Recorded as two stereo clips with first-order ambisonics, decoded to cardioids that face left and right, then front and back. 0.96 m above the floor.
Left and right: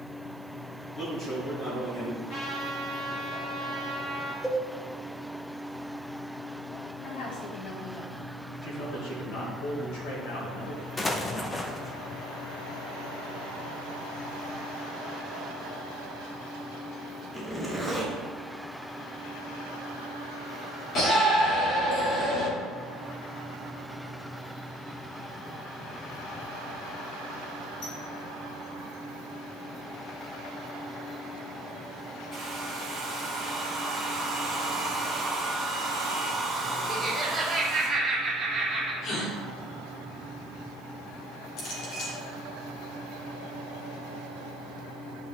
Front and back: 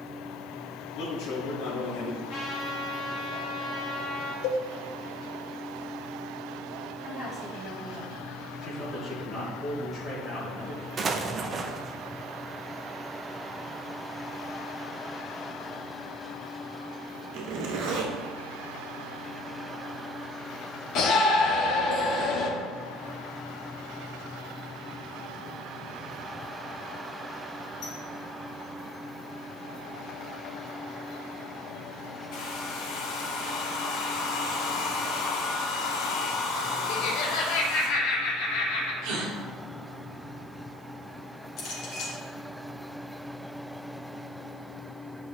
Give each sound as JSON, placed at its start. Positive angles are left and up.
{"t": 0.9, "sound": "a man speaking", "azimuth_deg": 30, "distance_m": 3.0}
{"t": 2.3, "sound": "a trumpet", "azimuth_deg": 45, "distance_m": 3.0}
{"t": 4.4, "sound": "a cowbell", "azimuth_deg": 5, "distance_m": 1.2}
{"t": 7.0, "sound": "a woman speaking", "azimuth_deg": 85, "distance_m": 3.0}
{"t": 8.6, "sound": "a man speaking", "azimuth_deg": 75, "distance_m": 4.0}
{"t": 11.0, "sound": "an explosion", "azimuth_deg": 145, "distance_m": 0.6}
{"t": 17.3, "sound": "a zipper", "azimuth_deg": 165, "distance_m": 2.0}
{"t": 20.9, "sound": "a shout", "azimuth_deg": 40, "distance_m": 2.5}
{"t": 27.8, "sound": "a squeak", "azimuth_deg": 45, "distance_m": 4.0}
{"t": 32.3, "sound": "a hair dryer", "azimuth_deg": -10, "distance_m": 2.5}
{"t": 36.9, "sound": "laughter", "azimuth_deg": 5, "distance_m": 2.5}
{"t": 39.0, "sound": "a gasp", "azimuth_deg": 140, "distance_m": 2.0}
{"t": 41.6, "sound": "a clink", "azimuth_deg": 50, "distance_m": 4.0}